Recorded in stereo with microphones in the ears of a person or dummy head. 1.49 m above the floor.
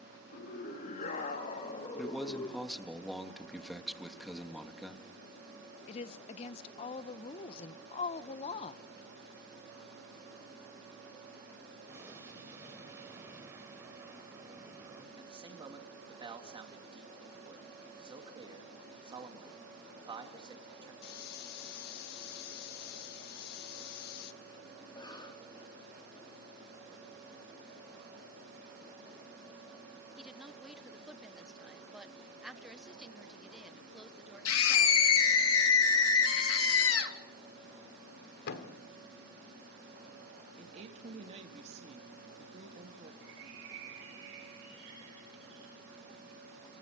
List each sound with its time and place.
0.3 s a scream: 65° left (ahead or behind), 4 m; by 2.8 s 25° left (ahead or behind), 2.5 m
2.0 s a man speaking: 5° right (ahead or behind), 2 m
5.9 s a woman speaking: 35° left (ahead or behind), 1.0 m
11.9 s an explosion: 25° right (ahead or behind), 3 m
15.2 s a man speaking: 20° right (ahead or behind), 2.5 m
21.0 s a hiss: 55° left (ahead or behind), 1.2 m
24.8 s a cough: 30° left (ahead or behind), 4 m
30.2 s a woman speaking: 10° right (ahead or behind), 1.1 m
34.5 s a scream: 80° left, 2.5 m
38.5 s a thud: 60° left (ahead or behind), 1.8 m
40.6 s a woman speaking: 45° right (ahead or behind), 1.9 m
43.2 s a bird: 70° right (ahead or behind), 10 m